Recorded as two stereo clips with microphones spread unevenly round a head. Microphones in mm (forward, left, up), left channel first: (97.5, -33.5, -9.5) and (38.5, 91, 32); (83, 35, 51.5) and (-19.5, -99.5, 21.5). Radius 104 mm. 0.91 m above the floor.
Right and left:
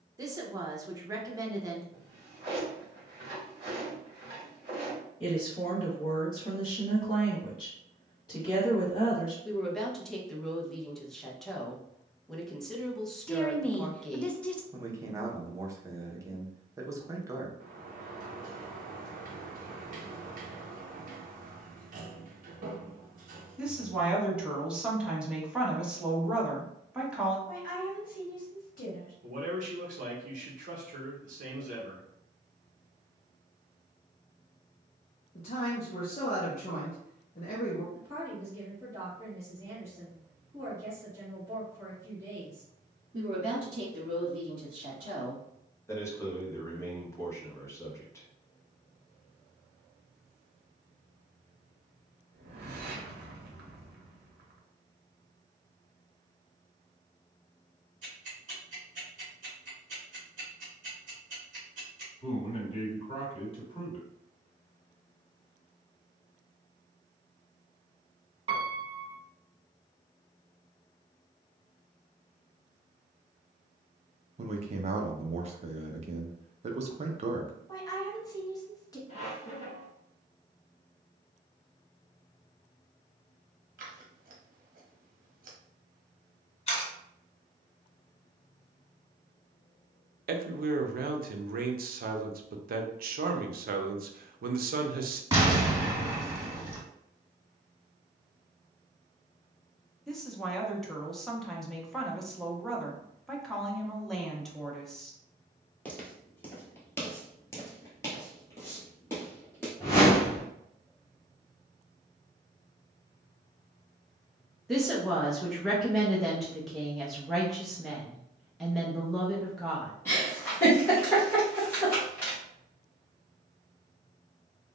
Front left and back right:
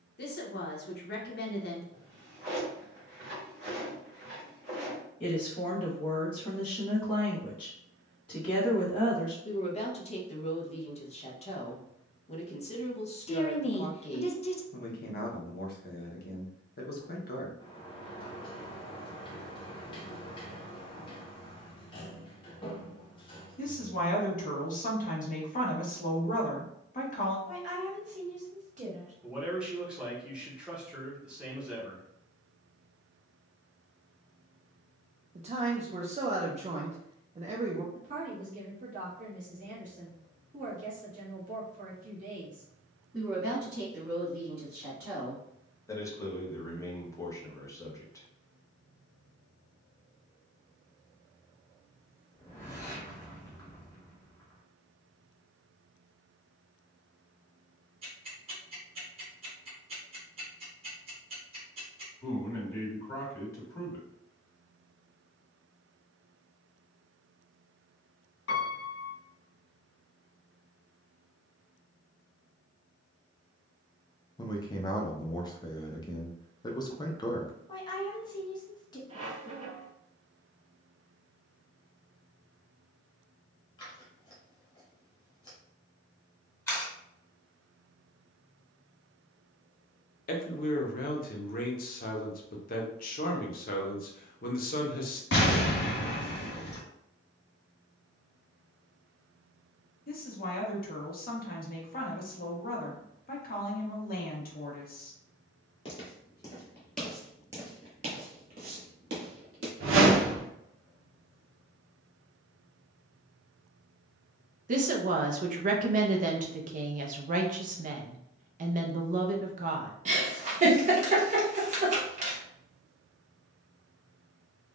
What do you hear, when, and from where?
0.2 s a woman speaking: 40° left, 0.9 m
1.9 s a drawer: 175° left, 1.2 m
5.2 s a woman speaking: 20° right, 1.8 m
9.4 s a woman speaking: 5° left, 0.9 m
13.3 s a woman speaking: straight ahead, 0.6 m
14.7 s a man speaking: 40° left, 0.9 m
17.6 s a sliding door: 115° left, 0.7 m
23.6 s a woman speaking: 20° left, 1.1 m
27.5 s a woman speaking: 85° right, 1.1 m
29.2 s a man speaking: 160° left, 0.9 m
35.4 s a man speaking: 85° right, 0.6 m
37.9 s a woman speaking: 160° right, 1.2 m
43.1 s a woman speaking: 170° left, 1.8 m
45.9 s a man speaking: 25° right, 1.0 m
52.3 s a whoosh: 130° left, 0.7 m
58.0 s ticking: 175° left, 1.1 m
62.2 s a man speaking: 25° right, 1.6 m
68.5 s a piano: 60° left, 1.1 m
74.4 s a man speaking: 115° left, 0.5 m
77.7 s a woman speaking: 15° right, 1.2 m
79.1 s a squeak: 85° right, 0.9 m
83.8 s scissors: 120° left, 0.8 m
86.7 s a camera shutter: 20° right, 1.8 m
90.3 s a man speaking: 95° left, 0.6 m
95.3 s an explosion: 40° left, 1.8 m
100.1 s a woman speaking: 15° left, 1.1 m
105.8 s footsteps: 30° left, 1.2 m; by 109.7 s 155° right, 1.5 m
109.8 s a whoosh: 145° right, 0.6 m
114.7 s a woman speaking: 145° right, 0.6 m
120.0 s a giggle: 125° right, 1.1 m